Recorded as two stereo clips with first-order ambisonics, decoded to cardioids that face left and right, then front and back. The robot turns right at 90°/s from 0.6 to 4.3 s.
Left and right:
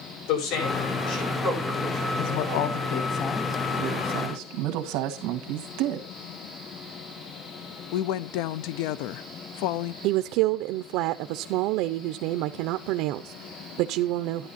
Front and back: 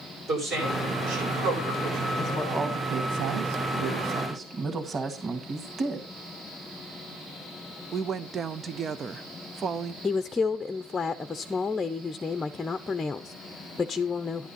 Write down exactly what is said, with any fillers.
So same sheep program. That's what all big-sized, big-sized, middle-sized monkeys did. We went down together, falling. He was killed in the flat of a small lady whose name I cannot pronounce, but you will know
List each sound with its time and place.
0.3 s a man speaking: 115° left, 9 m; by 2.7 s 50° right, 9 m
2.2 s a woman speaking: 60° left, 1.8 m; by 6.1 s 110° right, 1.8 m
7.9 s a woman speaking: 110° left, 0.5 m
10.0 s a woman speaking: 75° right, 0.5 m